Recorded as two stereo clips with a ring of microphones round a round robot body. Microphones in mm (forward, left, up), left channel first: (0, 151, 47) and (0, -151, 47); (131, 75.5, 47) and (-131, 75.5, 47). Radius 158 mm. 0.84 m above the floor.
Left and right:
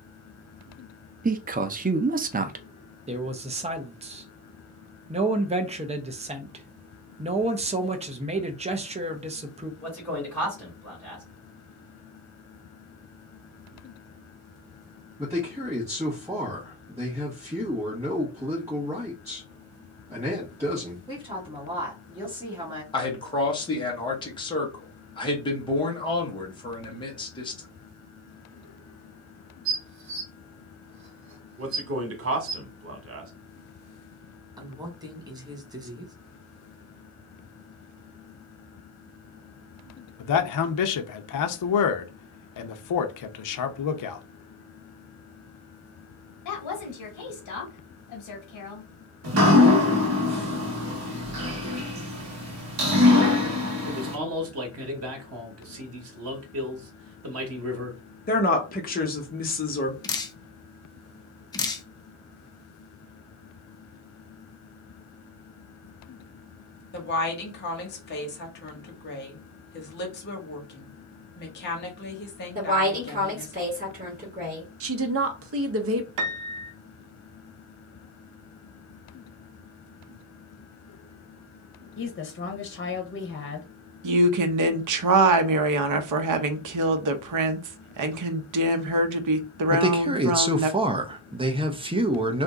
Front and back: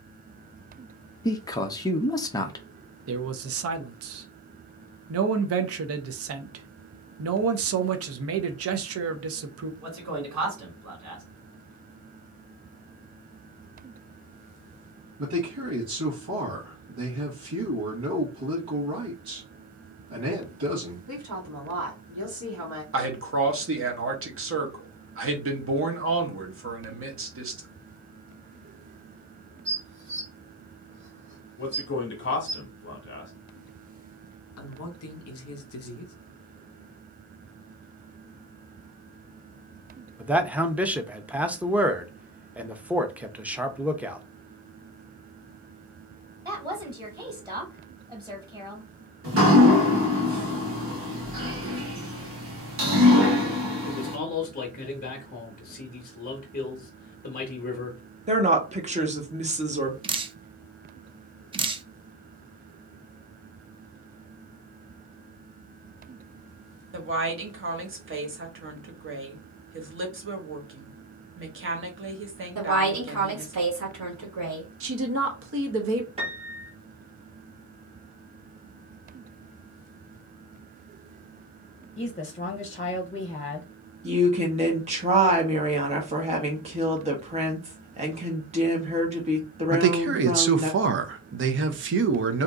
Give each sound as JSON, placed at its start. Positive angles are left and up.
{"t": 1.2, "sound": "a man speaking", "azimuth_deg": -60, "distance_m": 0.5}
{"t": 3.1, "sound": "a man speaking", "azimuth_deg": -160, "distance_m": 0.6}
{"t": 9.8, "sound": "a man speaking", "azimuth_deg": 175, "distance_m": 2.0}
{"t": 15.2, "sound": "a man speaking", "azimuth_deg": -170, "distance_m": 1.4}
{"t": 21.1, "sound": "a woman speaking", "azimuth_deg": -170, "distance_m": 1.7}
{"t": 22.9, "sound": "a man speaking", "azimuth_deg": 160, "distance_m": 1.3}
{"t": 29.6, "sound": "dishes clattering", "azimuth_deg": -125, "distance_m": 1.0}
{"t": 31.6, "sound": "a man speaking", "azimuth_deg": -45, "distance_m": 1.0}
{"t": 34.6, "sound": "a man speaking", "azimuth_deg": -15, "distance_m": 1.0}
{"t": 40.2, "sound": "a man speaking", "azimuth_deg": 95, "distance_m": 0.7}
{"t": 46.5, "sound": "a woman speaking", "azimuth_deg": 105, "distance_m": 1.4}
{"t": 49.2, "sound": "dripping", "azimuth_deg": -130, "distance_m": 1.5}
{"t": 53.9, "sound": "a man speaking", "azimuth_deg": -55, "distance_m": 0.9}
{"t": 58.3, "sound": "a woman speaking", "azimuth_deg": 130, "distance_m": 1.1}
{"t": 60.0, "sound": "dripping", "azimuth_deg": 145, "distance_m": 0.5}
{"t": 66.9, "sound": "a woman speaking", "azimuth_deg": 145, "distance_m": 1.4}
{"t": 72.5, "sound": "a woman speaking", "azimuth_deg": -155, "distance_m": 1.7}
{"t": 74.8, "sound": "a woman speaking", "azimuth_deg": -135, "distance_m": 0.8}
{"t": 76.2, "sound": "a piano", "azimuth_deg": -110, "distance_m": 0.5}
{"t": 82.0, "sound": "a woman speaking", "azimuth_deg": 55, "distance_m": 0.8}
{"t": 84.0, "sound": "a woman speaking", "azimuth_deg": -115, "distance_m": 0.7}
{"t": 89.7, "sound": "a man speaking", "azimuth_deg": -160, "distance_m": 0.6}